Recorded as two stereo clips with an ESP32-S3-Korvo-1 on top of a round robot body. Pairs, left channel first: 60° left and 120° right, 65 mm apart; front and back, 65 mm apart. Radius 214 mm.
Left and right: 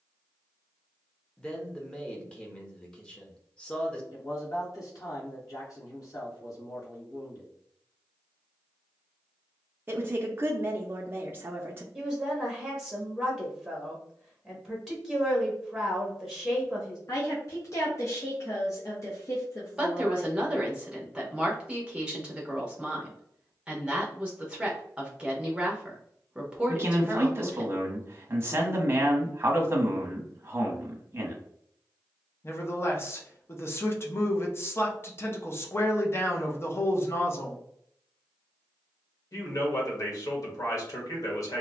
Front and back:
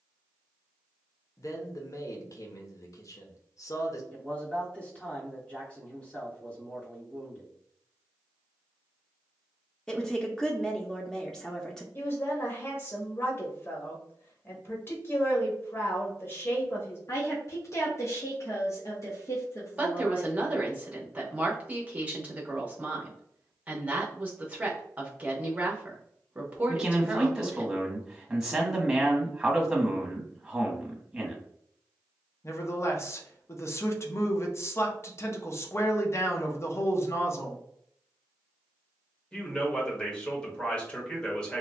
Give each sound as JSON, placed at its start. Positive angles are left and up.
{"t": 1.4, "sound": "a man speaking", "azimuth_deg": -10, "distance_m": 0.8}
{"t": 4.1, "sound": "a man speaking", "azimuth_deg": 65, "distance_m": 1.6}
{"t": 9.9, "sound": "a woman speaking", "azimuth_deg": -80, "distance_m": 0.7}
{"t": 11.9, "sound": "a woman speaking", "azimuth_deg": -25, "distance_m": 1.1}
{"t": 17.1, "sound": "a woman speaking", "azimuth_deg": 30, "distance_m": 0.9}
{"t": 19.8, "sound": "a woman speaking", "azimuth_deg": -165, "distance_m": 1.0}
{"t": 26.7, "sound": "a man speaking", "azimuth_deg": -105, "distance_m": 1.4}
{"t": 32.4, "sound": "a man speaking", "azimuth_deg": 30, "distance_m": 0.8}
{"t": 39.3, "sound": "a man speaking", "azimuth_deg": 75, "distance_m": 1.3}